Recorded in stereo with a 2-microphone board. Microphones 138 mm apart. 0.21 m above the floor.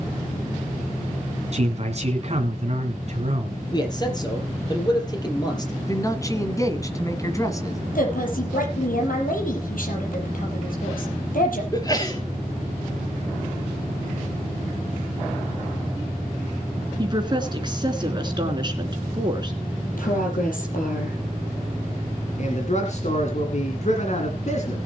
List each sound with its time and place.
1.5 s a man speaking: 50° right (ahead or behind), 2.5 m
3.7 s a man speaking: 30° left (ahead or behind), 4 m
5.9 s a man speaking: 25° left (ahead or behind), 1.6 m
8.0 s a woman speaking: 75° left (ahead or behind), 5.5 m
11.7 s a sneeze: 25° left (ahead or behind), 4 m
17.0 s a woman speaking: 30° right (ahead or behind), 3 m
20.0 s a woman speaking: 70° left (ahead or behind), 7 m
22.4 s a man speaking: 55° left (ahead or behind), 2.5 m